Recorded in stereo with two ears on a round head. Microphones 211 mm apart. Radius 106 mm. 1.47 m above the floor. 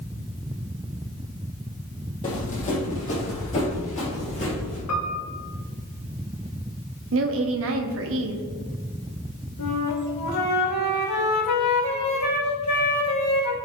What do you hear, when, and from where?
2.2 s running footsteps: 35° left (ahead or behind), 3 m
4.9 s a piano: 75° left (ahead or behind), 1.7 m
7.1 s a woman speaking: 60° right (ahead or behind), 0.8 m
9.6 s a flute: 80° left, 1.8 m